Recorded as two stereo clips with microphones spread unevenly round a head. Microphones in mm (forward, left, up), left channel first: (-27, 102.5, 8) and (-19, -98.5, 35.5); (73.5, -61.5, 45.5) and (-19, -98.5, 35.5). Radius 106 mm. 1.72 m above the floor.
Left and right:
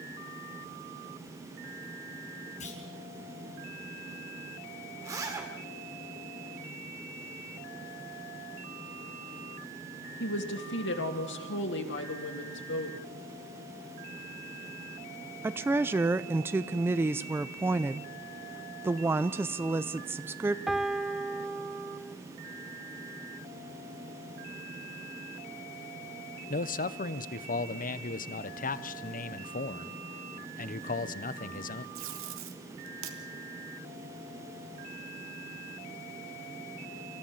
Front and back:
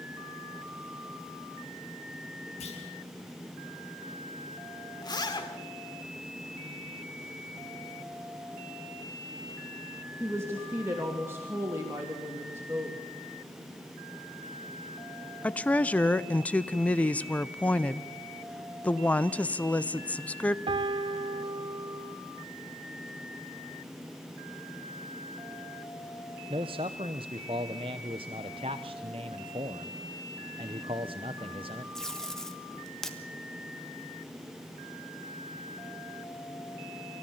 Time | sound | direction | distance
2.6 | a clunk | 30° left | 4 m
5.0 | a zipper | 15° right | 2.5 m
10.2 | a woman speaking | 125° left | 3 m
15.4 | a woman speaking | 35° right | 0.5 m
20.7 | a piano | 165° right | 0.5 m
26.5 | a man speaking | 140° left | 0.8 m
31.9 | tape being pulled | 60° right | 2.5 m